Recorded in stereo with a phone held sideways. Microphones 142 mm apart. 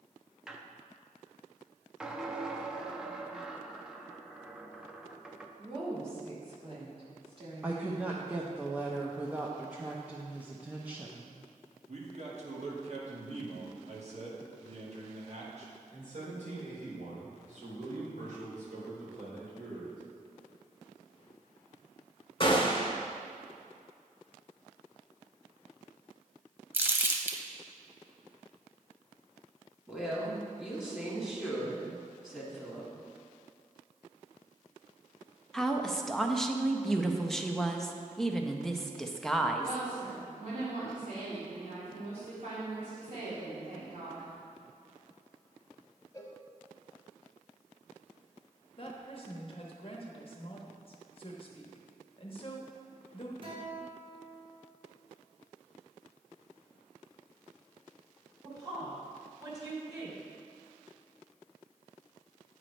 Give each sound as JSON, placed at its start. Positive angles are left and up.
{"t": 0.5, "sound": "a squeak", "side_deg": -5, "distance_m": 0.5}
{"t": 5.6, "sound": "a woman speaking", "side_deg": -45, "distance_m": 2.0}
{"t": 7.6, "sound": "a woman speaking", "side_deg": -10, "distance_m": 0.5}
{"t": 11.9, "sound": "a man speaking", "side_deg": -50, "distance_m": 1.5}
{"t": 15.9, "sound": "a man speaking", "side_deg": -60, "distance_m": 2.5}
{"t": 22.4, "sound": "a gunshot", "side_deg": 35, "distance_m": 0.7}
{"t": 26.7, "sound": "crumpling", "side_deg": -15, "distance_m": 0.7}
{"t": 29.9, "sound": "a woman speaking", "side_deg": -5, "distance_m": 1.9}
{"t": 35.5, "sound": "a woman speaking", "side_deg": 5, "distance_m": 0.5}
{"t": 39.6, "sound": "a woman speaking", "side_deg": -50, "distance_m": 2.0}
{"t": 46.1, "sound": "a cowbell", "side_deg": 25, "distance_m": 0.7}
{"t": 48.8, "sound": "a woman speaking", "side_deg": 40, "distance_m": 1.0}
{"t": 53.4, "sound": "a guitar", "side_deg": -40, "distance_m": 1.3}
{"t": 58.4, "sound": "a woman speaking", "side_deg": -25, "distance_m": 1.9}